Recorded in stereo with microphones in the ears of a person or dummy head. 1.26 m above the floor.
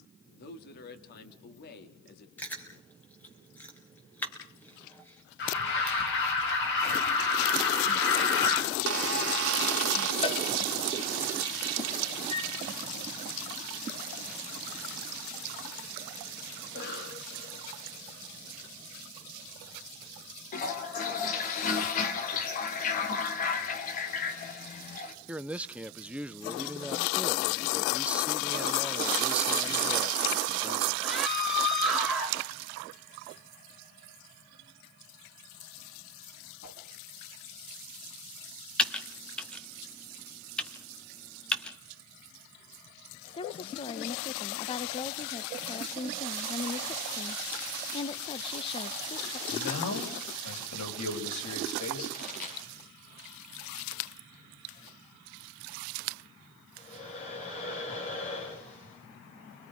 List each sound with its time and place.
0.3 s a man speaking: 50° left (ahead or behind), 2 m
2.4 s chewing: 5° left (ahead or behind), 4.5 m
5.4 s an alarm: 60° left (ahead or behind), 5 m
8.7 s a squeak: 70° right (ahead or behind), 1.6 m
10.2 s a cowbell: 25° left (ahead or behind), 2.5 m
12.3 s a flute: 20° left (ahead or behind), 5 m
16.6 s a cough: 50° left (ahead or behind), 2.5 m
20.5 s a toilet flushing: 40° left (ahead or behind), 2.5 m
25.3 s a man speaking: 10° right (ahead or behind), 0.6 m
31.0 s a scream: 5° right (ahead or behind), 5.5 m
36.6 s a whoosh: 85° left, 8 m
38.8 s typing on a keyboard: centre (ahead or behind), 1.8 m
43.4 s a woman speaking: 25° left (ahead or behind), 0.7 m
49.5 s a man speaking: 85° left, 5.5 m
52.1 s a pop: 40° left (ahead or behind), 8 m
56.8 s breathing: 35° left (ahead or behind), 6.5 m